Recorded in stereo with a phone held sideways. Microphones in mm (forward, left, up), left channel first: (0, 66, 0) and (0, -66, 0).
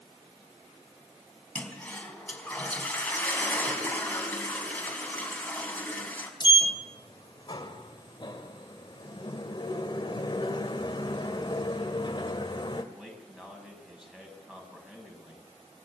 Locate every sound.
1.6 s a toilet flushing: 10° left (ahead or behind), 4 m
6.4 s a sliding door: 40° left (ahead or behind), 1.8 m
12.9 s a man speaking: 5° right (ahead or behind), 7.5 m